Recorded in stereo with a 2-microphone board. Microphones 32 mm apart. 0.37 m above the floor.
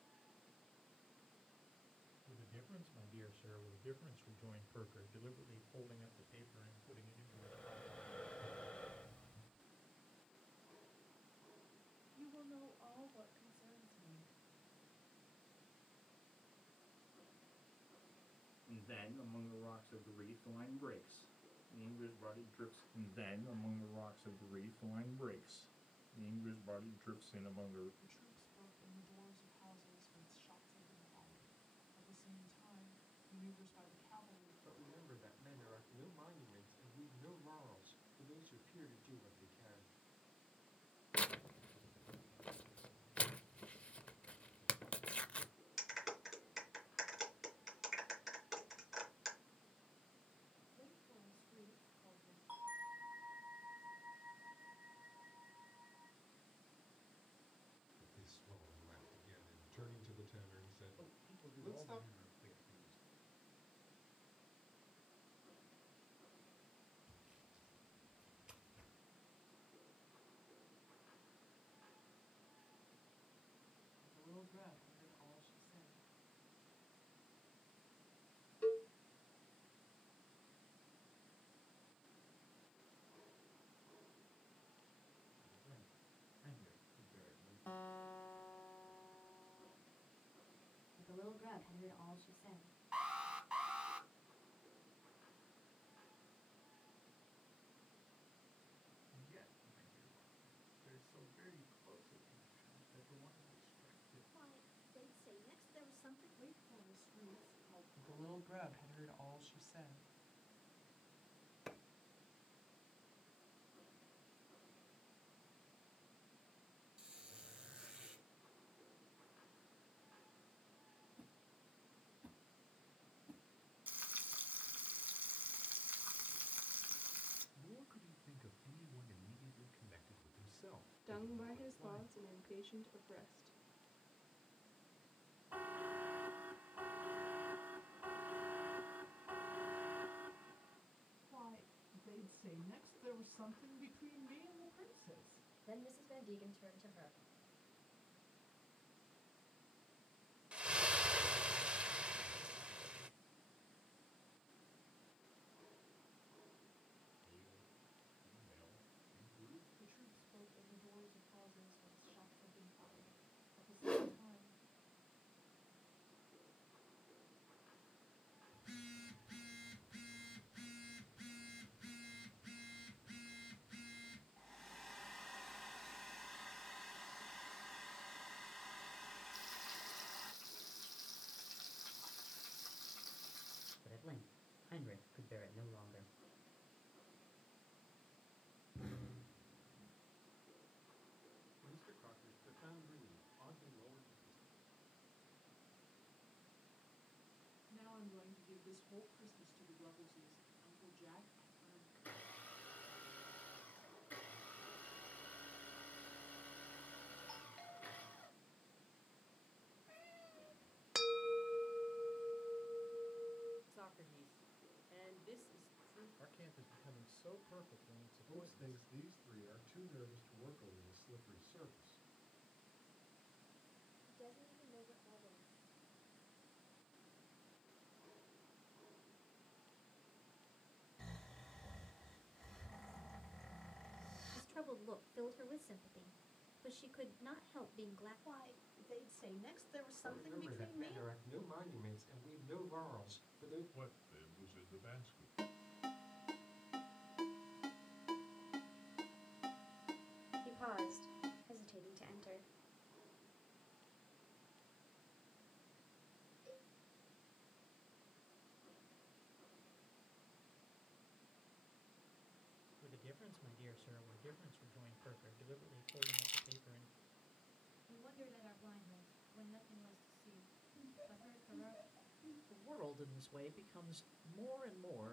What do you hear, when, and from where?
2.3 s a man speaking: 50° right (ahead or behind), 1.7 m; by 8.3 s 45° left (ahead or behind), 2.5 m
7.3 s breathing: 35° left (ahead or behind), 1.0 m
12.2 s a woman speaking: 35° right (ahead or behind), 1.8 m
18.7 s a man speaking: 50° left (ahead or behind), 3 m
22.9 s a man speaking: centre (ahead or behind), 1.6 m
28.0 s a woman speaking: 15° left (ahead or behind), 2.5 m
34.6 s a man speaking: 50° right (ahead or behind), 2.5 m
41.1 s tearing paper: 40° left (ahead or behind), 0.5 m
45.8 s a clap: centre (ahead or behind), 4 m
50.8 s a woman speaking: 55° left (ahead or behind), 2.0 m
52.5 s a bell: 70° right (ahead or behind), 2 m
58.0 s a man speaking: 15° right (ahead or behind), 3 m
61.0 s a man speaking: 30° left (ahead or behind), 1.0 m
67.1 s sawing: 25° right (ahead or behind), 2.5 m
74.0 s a woman speaking: 55° left (ahead or behind), 3 m
78.6 s a cowbell: 55° left (ahead or behind), 0.7 m
85.4 s a man speaking: 15° left (ahead or behind), 3.5 m
87.7 s a guitar: 85° left, 0.9 m
91.0 s a woman speaking: 65° left (ahead or behind), 2.5 m
92.9 s an alarm: 25° right (ahead or behind), 1.7 m
99.1 s a man speaking: 10° right (ahead or behind), 3.5 m
104.3 s a woman speaking: 15° left (ahead or behind), 1.2 m
106.4 s a woman speaking: 5° left (ahead or behind), 3.5 m
108.0 s a woman speaking: 10° right (ahead or behind), 1.7 m
111.7 s a clap: centre (ahead or behind), 1.1 m
117.0 s a squeak: 20° right (ahead or behind), 3 m
121.2 s a whoosh: 65° right (ahead or behind), 0.7 m
123.9 s frying: 75° right (ahead or behind), 0.6 m
127.5 s a man speaking: 10° right (ahead or behind), 0.8 m
131.1 s a woman speaking: 10° left (ahead or behind), 0.9 m
135.5 s a buzzer: 80° right, 1.1 m
141.3 s a woman speaking: 70° right (ahead or behind), 3 m
145.7 s a woman speaking: 10° right (ahead or behind), 1.5 m
150.5 s a splash: 40° right (ahead or behind), 0.8 m
157.2 s a man speaking: centre (ahead or behind), 3.5 m
159.8 s a woman speaking: 50° right (ahead or behind), 2.5 m
163.8 s a whoosh: 30° left (ahead or behind), 1.1 m
168.5 s a phone buzzing: 5° left (ahead or behind), 4 m
174.4 s a hair dryer: 5° left (ahead or behind), 1.4 m
179.3 s frying: 5° right (ahead or behind), 3 m
183.8 s a man speaking: 25° left (ahead or behind), 1.4 m
188.8 s an explosion: 25° left (ahead or behind), 1.8 m
191.6 s a man speaking: 25° right (ahead or behind), 1.5 m
197.7 s a woman speaking: 5° left (ahead or behind), 3.5 m
201.9 s a blender: 70° left (ahead or behind), 2.5 m
207.3 s a doorbell: 5° left (ahead or behind), 1.3 m
209.6 s a cat meowing: 35° right (ahead or behind), 2.5 m
210.9 s a bell: 15° right (ahead or behind), 0.5 m
213.7 s a man speaking: 10° right (ahead or behind), 0.8 m
216.2 s a man speaking: 35° left (ahead or behind), 1.2 m
218.3 s a man speaking: 45° right (ahead or behind), 2.5 m
224.1 s a woman speaking: 20° right (ahead or behind), 1.0 m
231.0 s snoring: 15° left (ahead or behind), 1.9 m
234.3 s a woman speaking: centre (ahead or behind), 1.0 m
238.2 s a woman speaking: 25° left (ahead or behind), 1.8 m
240.0 s a man speaking: centre (ahead or behind), 3.5 m
243.7 s a man speaking: 45° left (ahead or behind), 1.9 m
245.4 s a ringtone: 5° left (ahead or behind), 1.2 m
250.4 s a woman speaking: 30° right (ahead or behind), 1.6 m
256.4 s a cowbell: 25° right (ahead or behind), 3 m
262.8 s a man speaking: 15° right (ahead or behind), 0.9 m
265.9 s crumpling: 45° left (ahead or behind), 0.5 m
267.9 s a woman speaking: centre (ahead or behind), 4 m
270.8 s laughter: 20° left (ahead or behind), 1.4 m
272.5 s a man speaking: 20° right (ahead or behind), 0.8 m